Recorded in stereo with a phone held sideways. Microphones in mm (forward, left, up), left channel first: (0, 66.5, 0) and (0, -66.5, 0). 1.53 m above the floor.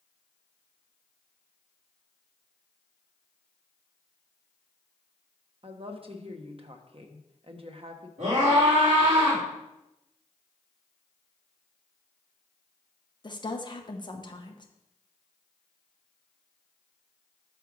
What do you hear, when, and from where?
5.6 s a woman speaking: 45° right (ahead or behind), 1.2 m
8.2 s a scream: 70° right (ahead or behind), 4.5 m
13.2 s a woman speaking: 35° left (ahead or behind), 1.3 m